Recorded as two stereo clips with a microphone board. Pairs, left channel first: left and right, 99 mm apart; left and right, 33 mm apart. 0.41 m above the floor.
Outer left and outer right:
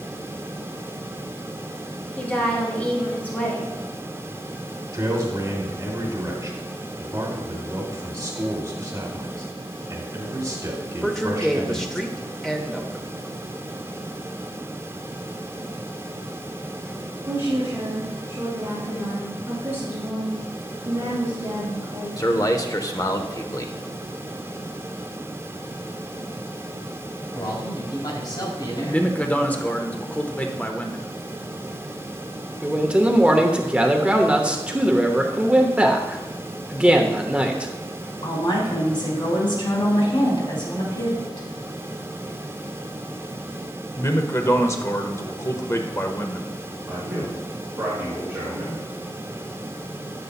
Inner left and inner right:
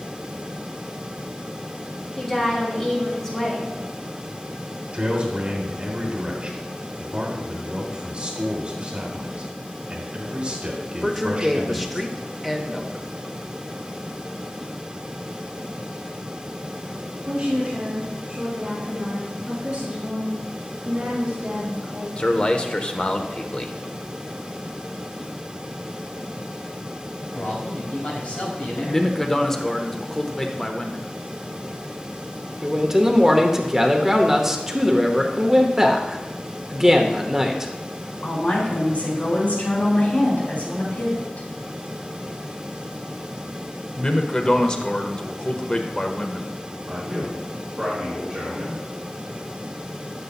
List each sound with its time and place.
2.2 s a woman speaking: 15° left (ahead or behind), 3 m
4.9 s a man speaking: 35° right (ahead or behind), 1.6 m
11.0 s a man speaking: 5° left (ahead or behind), 0.9 m
17.3 s a woman speaking: 25° right (ahead or behind), 4 m
22.2 s a man speaking: 35° left (ahead or behind), 0.9 m
27.3 s a man speaking: 45° left (ahead or behind), 4 m
28.9 s a man speaking: 15° left (ahead or behind), 0.8 m
32.6 s a man speaking: 10° right (ahead or behind), 0.9 m
38.2 s a woman speaking: 55° left (ahead or behind), 3.5 m
44.0 s a man speaking: 30° left (ahead or behind), 1.0 m
46.9 s a man speaking: 25° right (ahead or behind), 3.5 m